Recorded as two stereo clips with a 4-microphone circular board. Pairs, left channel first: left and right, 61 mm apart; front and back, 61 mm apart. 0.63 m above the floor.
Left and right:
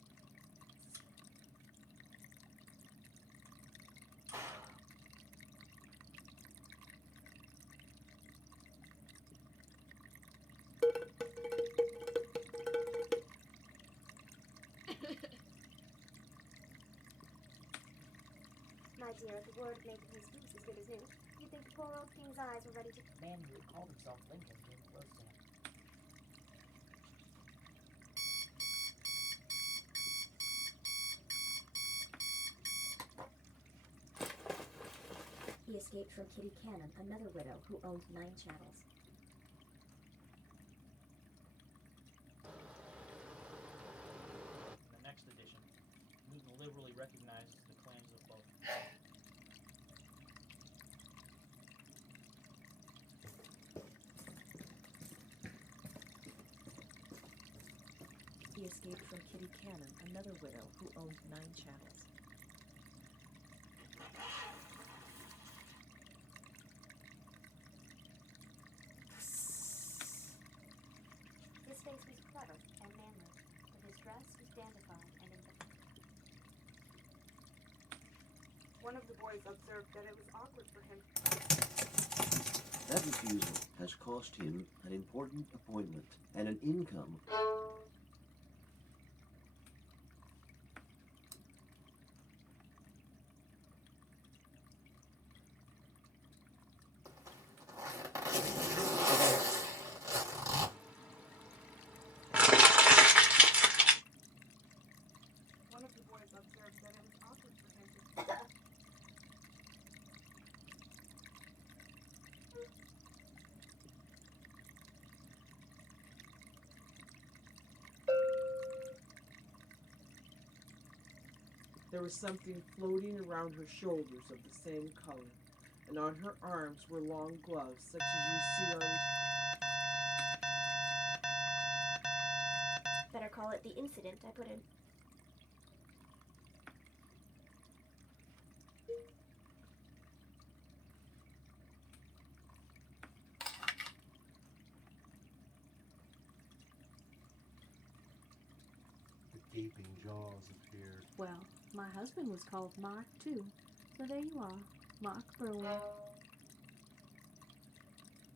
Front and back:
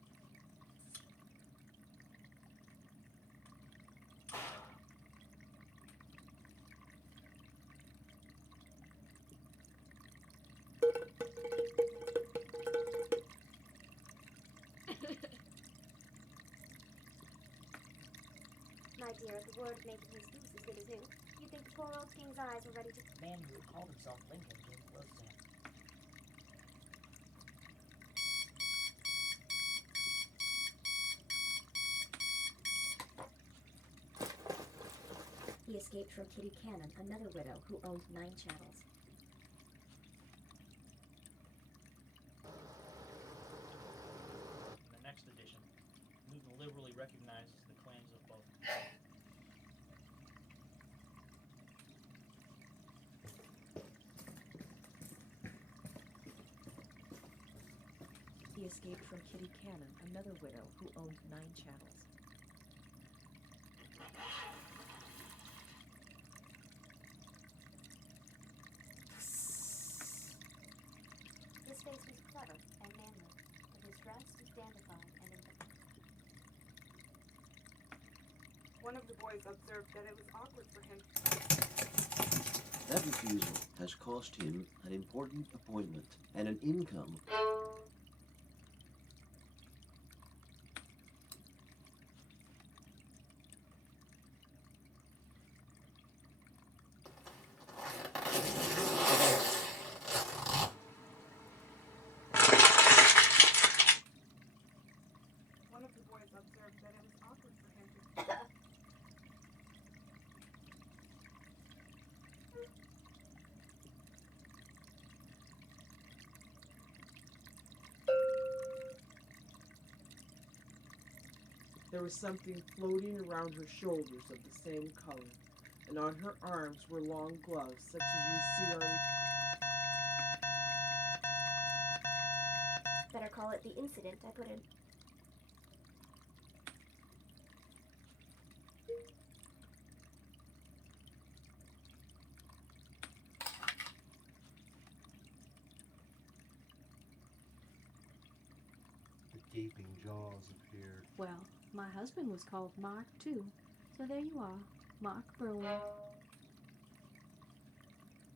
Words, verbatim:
My dear, if the word making his goose as good as new, you'd think the poor old king's eyes were ready to... The man who called himself Lincoln came close to him. He escaped from Kitty Cannon, another widow who owned nine chattels. In the next edition, Newton liberally recognizes the claims of both. He escaped from Kitty Cannon, another widow who owned nine chattels. His face was clever and manly, but his dress was dandified and indifferent. One of the boys observed that it was awkward for him. That refusal has cost him an important appointment and an income. One of the boys observed that it was awkward for him to... There was something floating around her shoulders of the same color, and on her arms were long gloves, such as you see on... Better call it the incident I put in. Gaping jaws appeared. Well, my husband was called Mark, too. So there you are, Mark Berwick.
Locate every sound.
0.8 s a pop: 65° right, 3.5 m
4.3 s a gunshot: 55° right, 2 m
10.8 s dishes clattering: 175° left, 0.6 m
14.9 s laughter: 5° left, 0.6 m
19.0 s a woman speaking: 70° left, 1.2 m
23.1 s a man speaking: 70° right, 3.5 m
28.2 s an alarm clock: 95° right, 2 m
34.2 s a rattle: 175° left, 0.8 m
35.7 s a woman speaking: 90° right, 2.5 m
42.4 s a squeak: 160° right, 0.7 m
44.9 s a man speaking: 80° right, 2.5 m
48.6 s a sneeze: 80° right, 2 m
53.2 s footsteps: 80° left, 1.2 m; by 59.5 s 75° right, 2.5 m
58.6 s a woman speaking: 50° right, 0.7 m
63.8 s a bird: 110° right, 1.9 m
69.1 s a hiss: 45° left, 0.6 m
71.7 s a woman speaking: 45° right, 1.7 m
75.6 s chopping: 15° right, 0.5 m
78.8 s a woman speaking: 65° right, 3 m
81.2 s typing on a keyboard: 25° left, 0.9 m
82.9 s a man speaking: 100° left, 1.0 m
87.3 s a violin: 100° left, 0.9 m
91.3 s chewing: 65° right, 0.7 m
97.0 s a zipper: 85° right, 3 m
100.5 s crumpling: 35° right, 1.3 m
105.7 s a woman speaking: 55° right, 2.5 m
108.2 s a cough: 70° right, 2.5 m
112.5 s a flute: 55° right, 1.0 m
118.1 s a bell: 70° right, 3 m
121.9 s a woman speaking: 55° right, 0.9 m
128.0 s an alarm: 10° right, 0.6 m
133.1 s a woman speaking: 160° right, 1.0 m
138.9 s a cowbell: 50° right, 1.1 m
143.4 s chewing: 10° left, 1.3 m
149.3 s a man speaking: 75° right, 3.5 m
151.2 s a woman speaking: 115° right, 1.1 m
155.6 s a violin: 120° right, 0.6 m